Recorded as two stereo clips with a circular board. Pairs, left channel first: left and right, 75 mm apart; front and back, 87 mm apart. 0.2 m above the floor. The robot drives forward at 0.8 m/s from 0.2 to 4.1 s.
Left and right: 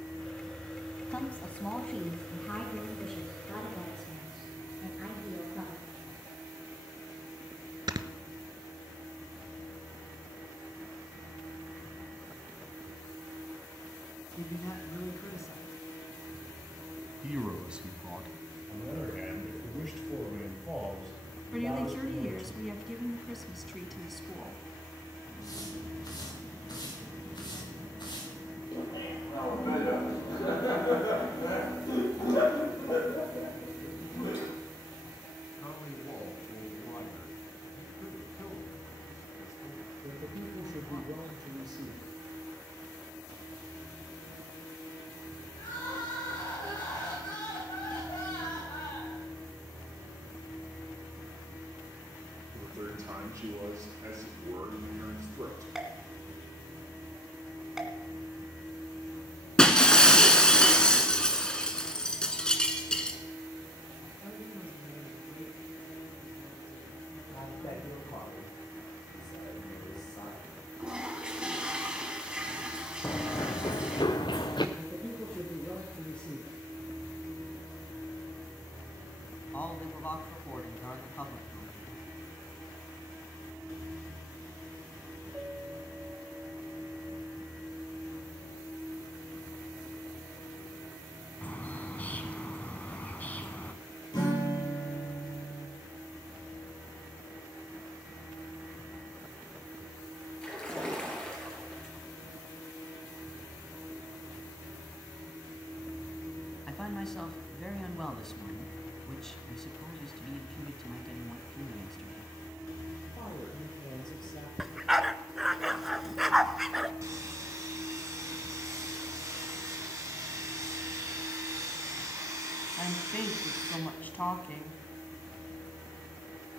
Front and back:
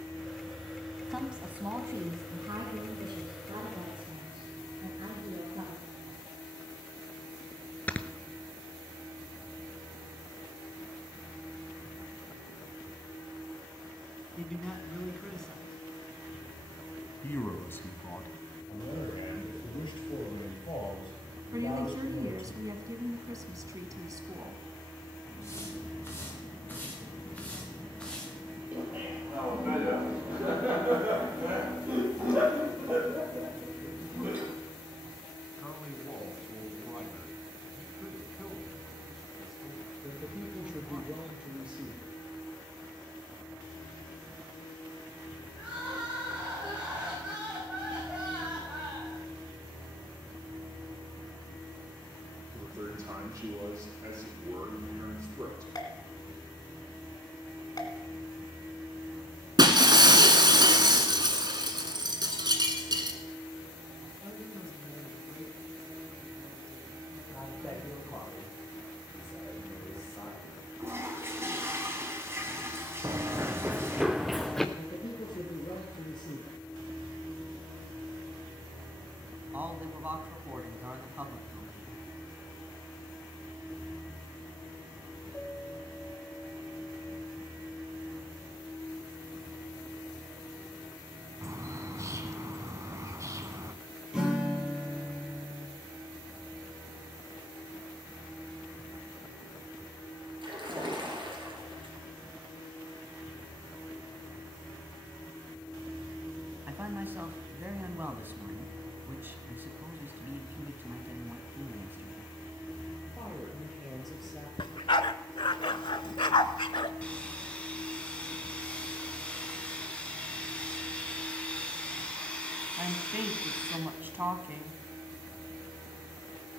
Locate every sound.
1.1 s a woman speaking: 95° left, 1.0 m; by 5.9 s 170° left, 2.5 m
7.9 s snoring: 70° right, 0.6 m
14.4 s a man speaking: 80° left, 1.5 m
17.2 s a man speaking: 25° right, 1.2 m
18.7 s a man speaking: straight ahead, 5 m
21.5 s a woman speaking: straight behind, 1.4 m
25.3 s footsteps: 60° left, 5 m; by 28.6 s 85° left, 4.5 m
28.7 s laughter: 110° left, 6 m
35.6 s a man speaking: 90° left, 2 m
40.0 s a man speaking: 105° right, 4 m
45.5 s crying: 100° left, 6 m
52.5 s a man speaking: 130° right, 5 m
55.8 s a pop: 5° right, 1.7 m
59.6 s breaking glass: 170° left, 1.4 m
64.2 s a woman speaking: 150° left, 1.8 m
67.3 s a man speaking: 80° left, 6.5 m
70.8 s a toilet flushing: 155° right, 1.9 m
73.0 s running footsteps: 140° left, 0.6 m; by 74.7 s 85° left, 1.4 m
74.8 s a man speaking: 15° left, 2.5 m
79.5 s a man speaking: 130° left, 1.4 m
85.3 s a piano: 20° left, 1.2 m
91.4 s a bird: 150° left, 1.0 m
94.1 s a guitar: 100° left, 5 m
100.4 s a splash: 165° left, 3.5 m
106.7 s a man speaking: 165° left, 1.1 m
113.2 s a woman speaking: 90° left, 4 m
114.6 s a dog barking: 5° right, 0.5 m
117.0 s sawing: 70° right, 1.9 m
122.8 s a woman speaking: 135° left, 1.2 m